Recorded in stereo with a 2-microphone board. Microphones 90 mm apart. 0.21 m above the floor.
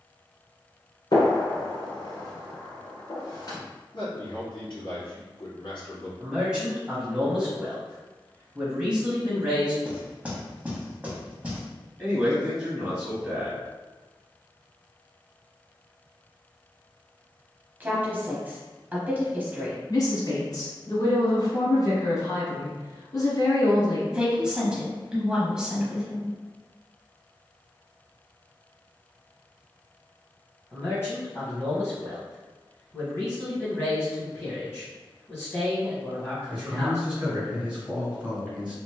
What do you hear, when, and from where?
1.1 s a gunshot: 50° left (ahead or behind), 1.6 m
3.9 s a man speaking: 60° left (ahead or behind), 1.9 m
6.2 s a man speaking: 10° right (ahead or behind), 1.0 m
9.8 s knocking: 15° right (ahead or behind), 1.0 m
12.0 s a man speaking: 15° right (ahead or behind), 1.5 m
17.8 s a woman speaking: 20° right (ahead or behind), 1.1 m
19.9 s a woman speaking: 45° left (ahead or behind), 1.7 m
24.1 s a woman speaking: 10° right (ahead or behind), 1.0 m
30.7 s a man speaking: 25° left (ahead or behind), 1.3 m
36.5 s a man speaking: 10° right (ahead or behind), 1.6 m